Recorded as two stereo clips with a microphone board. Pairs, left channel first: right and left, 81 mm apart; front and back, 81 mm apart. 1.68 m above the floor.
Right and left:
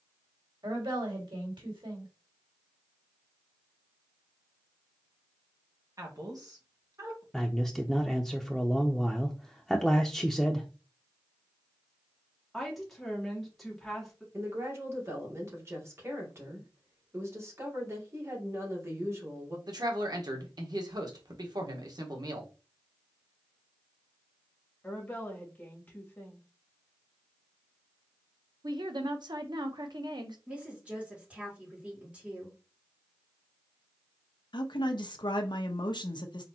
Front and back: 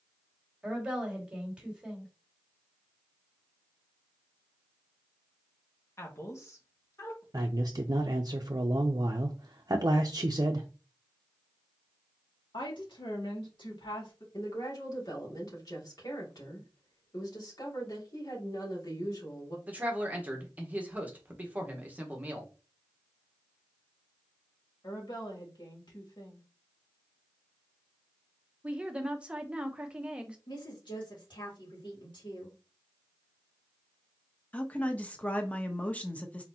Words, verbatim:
Arabella had gained two things. Apples. Magnus did not answer for a long while. At last she said, I determined to pass the... In the gradual development of Jeff's character, it was discovered that he had none of the usual... The traveler entered, and his host put before him a simple meal. Arabella had gained two things. We hear them outside now, cracking eggs. Missus Joseph's taffy was eaten too. How can I describe my emotions at this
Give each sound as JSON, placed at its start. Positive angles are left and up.
{"t": 0.6, "sound": "a woman speaking", "azimuth_deg": 105, "distance_m": 2.0}
{"t": 6.0, "sound": "a woman speaking", "azimuth_deg": 50, "distance_m": 1.8}
{"t": 7.3, "sound": "a man speaking", "azimuth_deg": 180, "distance_m": 0.6}
{"t": 12.5, "sound": "a woman speaking", "azimuth_deg": -5, "distance_m": 2.5}
{"t": 14.3, "sound": "a woman speaking", "azimuth_deg": 35, "distance_m": 2.5}
{"t": 19.7, "sound": "a man speaking", "azimuth_deg": 110, "distance_m": 1.3}
{"t": 24.8, "sound": "a woman speaking", "azimuth_deg": -20, "distance_m": 2.5}
{"t": 28.6, "sound": "a woman speaking", "azimuth_deg": 105, "distance_m": 0.9}
{"t": 30.5, "sound": "a woman speaking", "azimuth_deg": 15, "distance_m": 3.0}
{"t": 34.5, "sound": "a woman speaking", "azimuth_deg": -70, "distance_m": 0.9}